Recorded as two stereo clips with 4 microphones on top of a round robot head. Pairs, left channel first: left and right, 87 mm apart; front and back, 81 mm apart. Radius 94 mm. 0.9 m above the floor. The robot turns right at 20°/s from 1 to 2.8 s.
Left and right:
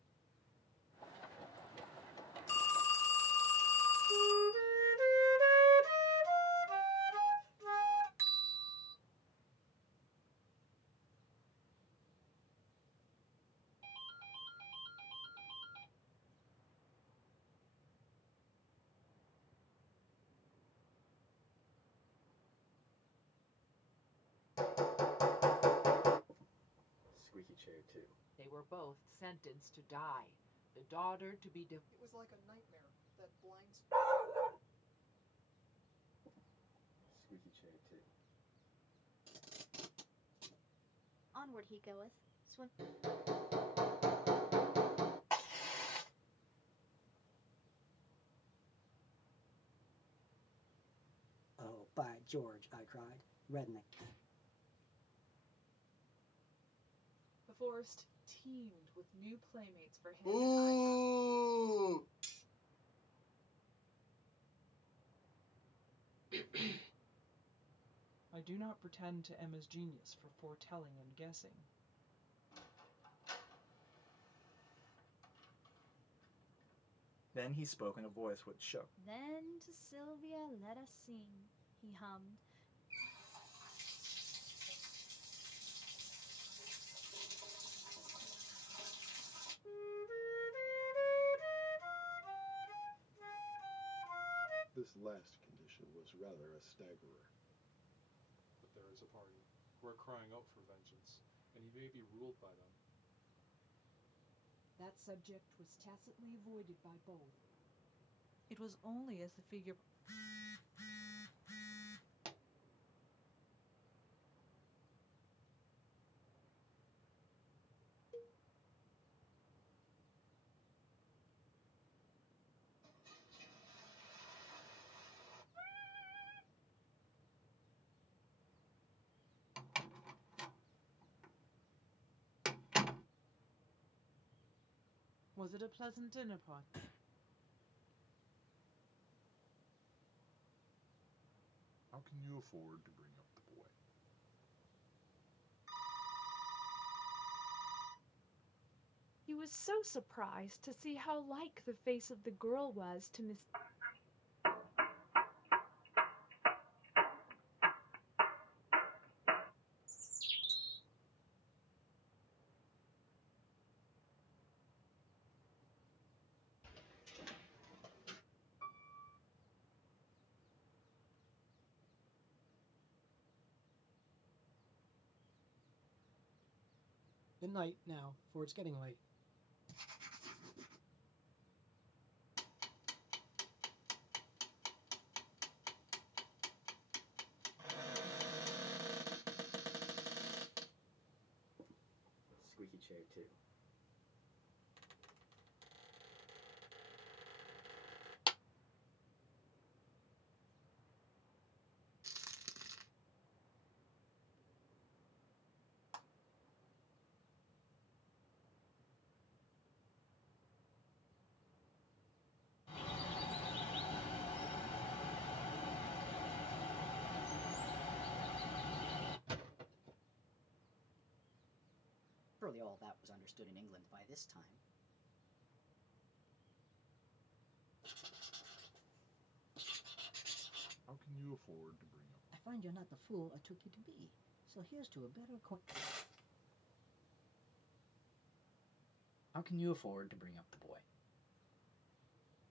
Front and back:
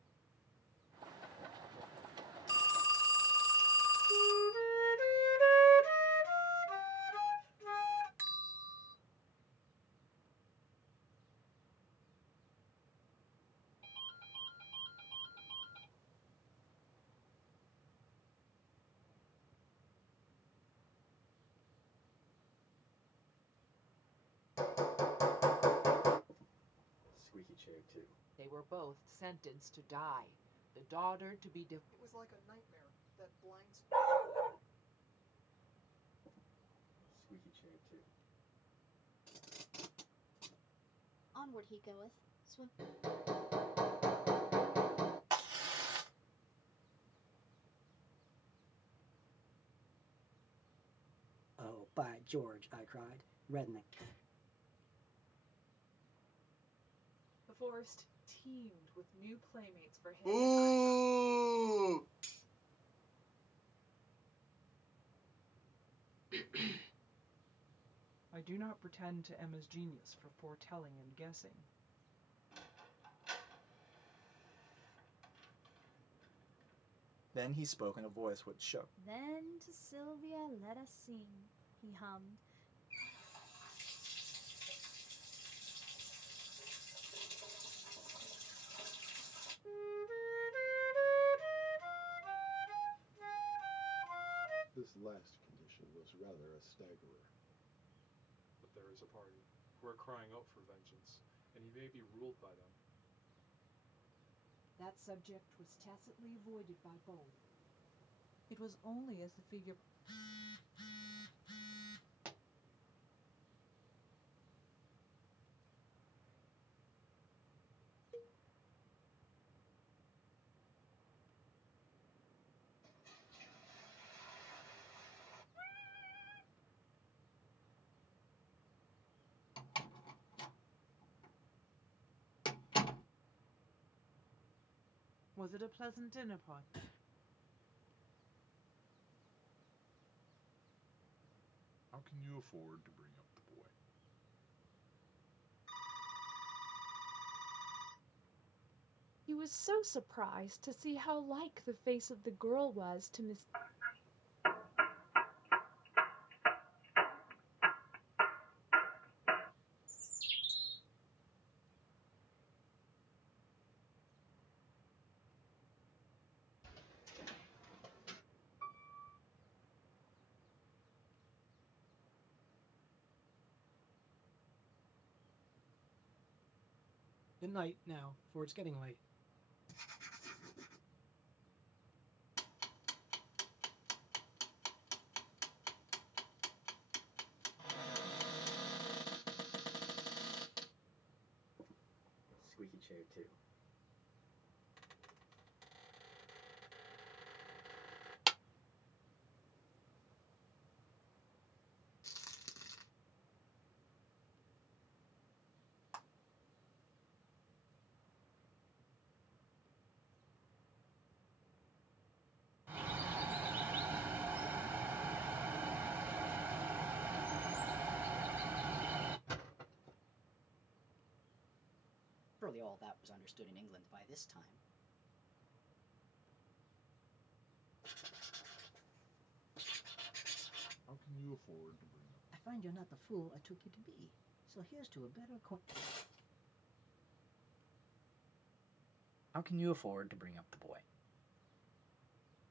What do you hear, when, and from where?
2.5 s a phone ringing: 35° left, 1.2 m; by 4.6 s 40° left, 1.2 m
4.1 s a flute: 60° right, 1.0 m
8.2 s a bell: 125° right, 1.2 m
13.8 s a ringtone: 50° right, 2 m
24.6 s hammering: 50° left, 1.1 m
26.3 s a squeak: 50° right, 1.4 m
28.4 s a woman speaking: 145° left, 0.9 m
31.9 s a woman speaking: 55° right, 2.0 m
33.9 s a dog barking: 40° right, 1.3 m
36.2 s a squeak: 75° right, 2 m
39.3 s tape being pulled: 75° right, 1.8 m
41.3 s a woman speaking: 20° right, 0.9 m
42.8 s hammering: 100° right, 0.9 m
45.3 s a crack: 160° left, 0.9 m
51.6 s a man speaking: 120° left, 0.7 m
53.9 s breathing: 60° right, 2.5 m
57.5 s a woman speaking: 60° right, 1.8 m
60.2 s a shout: 85° left, 0.5 m
62.2 s cutlery clinking: 105° right, 1.2 m
66.3 s a cough: 100° right, 1.6 m
68.3 s a woman speaking: 110° right, 1.0 m
72.5 s a sliding door: 105° left, 1.1 m
77.3 s a man speaking: 155° left, 0.8 m
79.0 s a woman speaking: 165° left, 0.6 m
82.9 s a running tap: 50° right, 1.9 m
89.7 s a flute: 110° left, 1.0 m
94.7 s a man speaking: 5° right, 1.0 m
98.6 s a man speaking: 85° right, 2.5 m
104.8 s a woman speaking: 80° right, 0.8 m
108.5 s a woman speaking: 5° left, 0.7 m
109.9 s a phone buzzing: 30° left, 0.6 m
112.2 s a pop: 110° right, 0.7 m
118.1 s a cowbell: 55° left, 0.8 m
122.8 s a toilet flushing: 55° right, 2.5 m
125.5 s singing: 55° right, 1.3 m
129.6 s a door slam: 10° right, 0.9 m
135.4 s a woman speaking: 110° right, 0.5 m
136.7 s breathing: 30° left, 1.0 m
141.9 s a man speaking: 105° right, 0.6 m
145.7 s a phone ringing: 40° right, 1.1 m
149.3 s a woman speaking: 170° left, 0.6 m
153.5 s hammering: 70° right, 1.1 m
159.9 s a bird: 125° right, 0.8 m
166.6 s footsteps: 25° left, 1.1 m; by 168.2 s 100° right, 1.1 m
168.6 s a piano: 40° left, 1.1 m
177.4 s a man speaking: 105° right, 0.6 m
179.7 s writing: 60° right, 1.2 m
182.4 s ticking: 45° left, 1.4 m
187.6 s a cupboard door: 35° right, 1.2 m
191.6 s a squeak: 90° right, 1.1 m
198.3 s a clap: 90° left, 0.8 m
202.0 s a crack: 40° right, 0.6 m
205.9 s a clap: 95° right, 1.5 m
212.7 s a bird: 115° left, 0.8 m
219.3 s a thud: 70° right, 1.4 m
222.4 s a man speaking: 85° right, 1.1 m
227.8 s writing: 65° right, 1.7 m
230.9 s a man speaking: 20° right, 0.7 m
232.3 s a man speaking: 80° right, 0.8 m
235.7 s tearing paper: 10° right, 1.0 m
239.3 s a man speaking: 115° left, 0.8 m